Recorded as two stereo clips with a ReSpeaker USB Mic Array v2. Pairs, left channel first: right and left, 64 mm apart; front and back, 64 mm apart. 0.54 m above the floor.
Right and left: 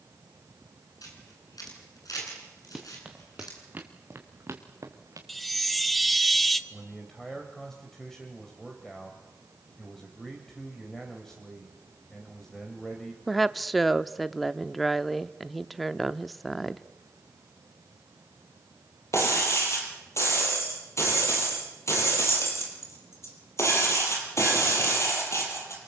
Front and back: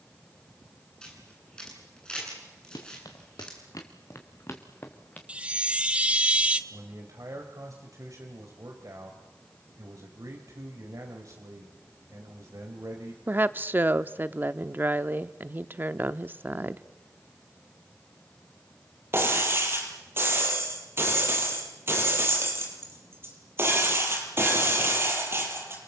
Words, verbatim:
When the entire Constitution was worked out, it was agreed to unanimously, and it was then ready. Perhaps so, said Levin dryly, and he turned on his side.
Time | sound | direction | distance
1.0 | a camera shutter | 75° right | 8 m
2.8 | running footsteps | 10° left | 4 m
5.3 | a chime | 170° right | 1.0 m
6.7 | a man speaking | 170° right | 3 m
13.3 | a woman speaking | 175° right | 0.7 m
19.1 | breaking glass | 130° right | 6.5 m